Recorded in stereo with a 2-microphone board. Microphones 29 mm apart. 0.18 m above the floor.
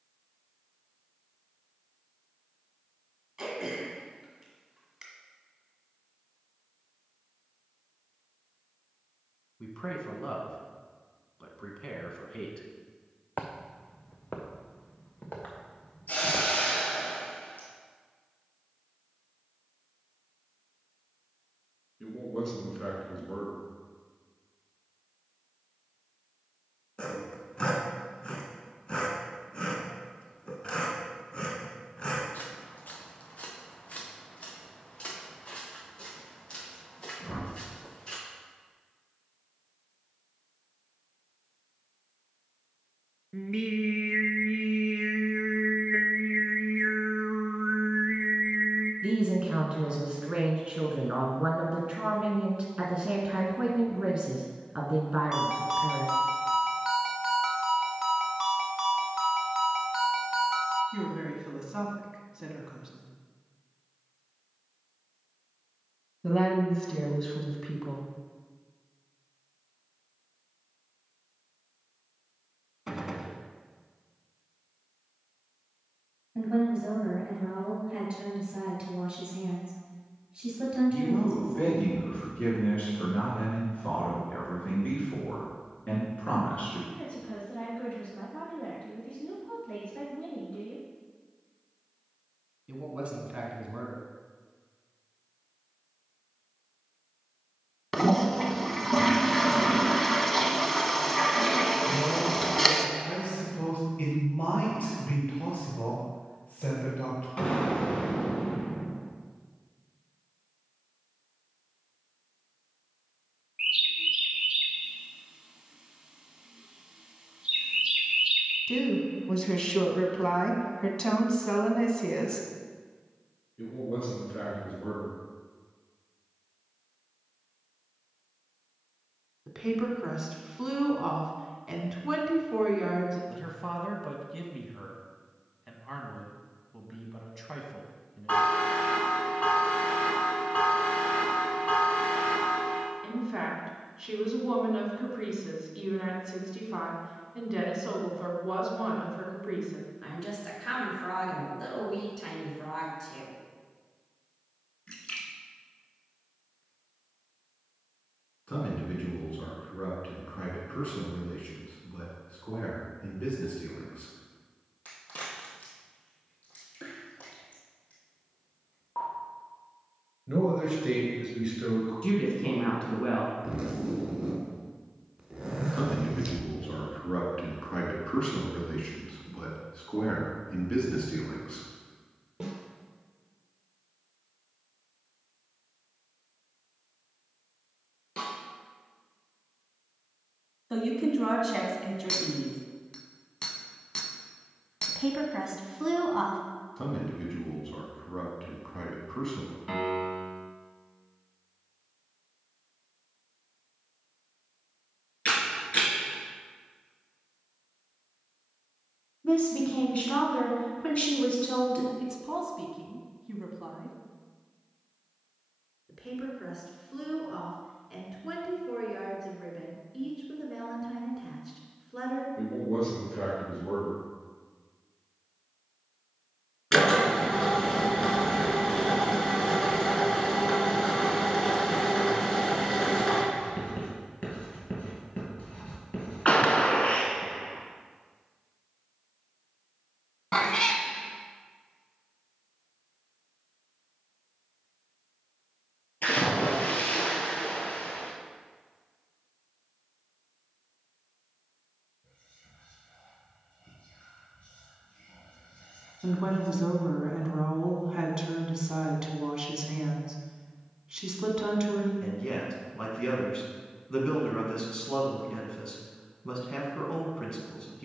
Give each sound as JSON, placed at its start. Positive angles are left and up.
{"t": 3.4, "sound": "throat clearing", "side_deg": -15, "distance_m": 1.6}
{"t": 9.6, "sound": "a man speaking", "side_deg": 30, "distance_m": 1.2}
{"t": 13.4, "sound": "footsteps", "side_deg": 80, "distance_m": 0.8}
{"t": 16.1, "sound": "a hiss", "side_deg": 75, "distance_m": 1.5}
{"t": 22.0, "sound": "a man speaking", "side_deg": 15, "distance_m": 2.0}
{"t": 27.0, "sound": "sawing", "side_deg": 35, "distance_m": 1.2}
{"t": 32.3, "sound": "footsteps", "side_deg": 70, "distance_m": 1.4}
{"t": 37.2, "sound": "a whoosh", "side_deg": 40, "distance_m": 2.5}
{"t": 43.3, "sound": "singing", "side_deg": -20, "distance_m": 0.7}
{"t": 49.0, "sound": "a woman speaking", "side_deg": -35, "distance_m": 2.0}
{"t": 55.3, "sound": "a ringtone", "side_deg": -20, "distance_m": 0.8}
{"t": 60.9, "sound": "a woman speaking", "side_deg": -20, "distance_m": 1.0}
{"t": 66.2, "sound": "a woman speaking", "side_deg": 20, "distance_m": 1.0}
{"t": 72.9, "sound": "a gunshot", "side_deg": -5, "distance_m": 0.7}
{"t": 76.3, "sound": "a woman speaking", "side_deg": -25, "distance_m": 2.5}
{"t": 80.9, "sound": "a man speaking", "side_deg": 55, "distance_m": 3.0}
{"t": 86.9, "sound": "a woman speaking", "side_deg": 40, "distance_m": 3.5}
{"t": 92.7, "sound": "a man speaking", "side_deg": -45, "distance_m": 1.3}
{"t": 97.9, "sound": "a toilet flushing", "side_deg": 10, "distance_m": 0.6}
{"t": 101.9, "sound": "a man speaking", "side_deg": 60, "distance_m": 3.0}
{"t": 107.4, "sound": "an explosion", "side_deg": 45, "distance_m": 1.5}
{"t": 113.6, "sound": "a bird", "side_deg": -25, "distance_m": 1.0}
{"t": 118.7, "sound": "a woman speaking", "side_deg": 25, "distance_m": 1.0}
{"t": 123.6, "sound": "a man speaking", "side_deg": 45, "distance_m": 3.0}
{"t": 129.5, "sound": "a woman speaking", "side_deg": -15, "distance_m": 1.2}
{"t": 133.3, "sound": "a man speaking", "side_deg": 5, "distance_m": 1.0}
{"t": 138.3, "sound": "a buzzer", "side_deg": 55, "distance_m": 1.2}
{"t": 143.0, "sound": "a woman speaking", "side_deg": -20, "distance_m": 1.5}
{"t": 150.0, "sound": "a woman speaking", "side_deg": 20, "distance_m": 2.5}
{"t": 154.9, "sound": "a splash", "side_deg": 40, "distance_m": 1.1}
{"t": 158.5, "sound": "a man speaking", "side_deg": 50, "distance_m": 2.5}
{"t": 164.8, "sound": "a crack", "side_deg": 65, "distance_m": 2.0}
{"t": 170.3, "sound": "a man speaking", "side_deg": -25, "distance_m": 2.0}
{"t": 172.0, "sound": "a woman speaking", "side_deg": 35, "distance_m": 1.7}
{"t": 173.4, "sound": "a zipper", "side_deg": -30, "distance_m": 1.5}
{"t": 175.7, "sound": "a man speaking", "side_deg": 30, "distance_m": 2.0}
{"t": 182.4, "sound": "a snare drum", "side_deg": -25, "distance_m": 1.9}
{"t": 188.2, "sound": "a snare drum", "side_deg": 35, "distance_m": 2.5}
{"t": 190.7, "sound": "a woman speaking", "side_deg": -5, "distance_m": 1.3}
{"t": 192.1, "sound": "a clink", "side_deg": 25, "distance_m": 0.8}
{"t": 194.9, "sound": "a woman speaking", "side_deg": -20, "distance_m": 1.0}
{"t": 196.8, "sound": "a man speaking", "side_deg": 15, "distance_m": 1.1}
{"t": 199.7, "sound": "a piano", "side_deg": 0, "distance_m": 1.1}
{"t": 205.2, "sound": "a camera shutter", "side_deg": 50, "distance_m": 2.5}
{"t": 209.2, "sound": "a woman speaking", "side_deg": 45, "distance_m": 1.6}
{"t": 212.0, "sound": "a woman speaking", "side_deg": -20, "distance_m": 1.0}
{"t": 215.9, "sound": "a woman speaking", "side_deg": 5, "distance_m": 2.0}
{"t": 222.4, "sound": "a man speaking", "side_deg": 20, "distance_m": 2.5}
{"t": 226.7, "sound": "a drill", "side_deg": 15, "distance_m": 2.0}
{"t": 233.3, "sound": "writing", "side_deg": 50, "distance_m": 3.0}
{"t": 236.2, "sound": "a gunshot", "side_deg": 50, "distance_m": 0.9}
{"t": 240.3, "sound": "a cat meowing", "side_deg": 30, "distance_m": 0.7}
{"t": 246.0, "sound": "a splash", "side_deg": 75, "distance_m": 1.3}
{"t": 252.0, "sound": "whispering", "side_deg": 40, "distance_m": 2.5}
{"t": 256.0, "sound": "a woman speaking", "side_deg": -25, "distance_m": 1.3}
{"t": 262.0, "sound": "a man speaking", "side_deg": 30, "distance_m": 1.5}